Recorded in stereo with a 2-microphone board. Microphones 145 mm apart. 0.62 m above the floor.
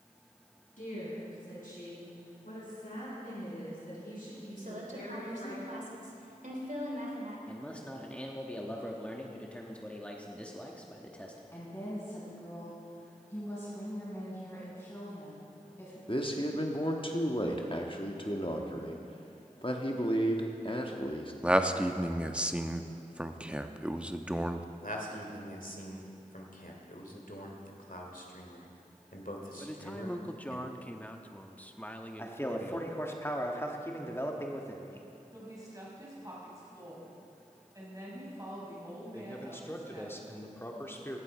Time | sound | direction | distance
0.8 | a woman speaking | 65° left (ahead or behind) | 5 m
4.6 | a woman speaking | 60° right (ahead or behind) | 3 m
7.5 | a man speaking | 10° left (ahead or behind) | 1.0 m
11.5 | a woman speaking | 25° left (ahead or behind) | 4 m
16.1 | a man speaking | 40° left (ahead or behind) | 1.1 m
21.4 | a man speaking | 5° right (ahead or behind) | 0.6 m
24.8 | a man speaking | 70° left (ahead or behind) | 1.9 m
29.6 | a man speaking | 10° left (ahead or behind) | 0.8 m
32.2 | a man speaking | 15° left (ahead or behind) | 1.2 m
35.3 | a woman speaking | 25° right (ahead or behind) | 4 m
39.1 | a man speaking | 15° left (ahead or behind) | 1.4 m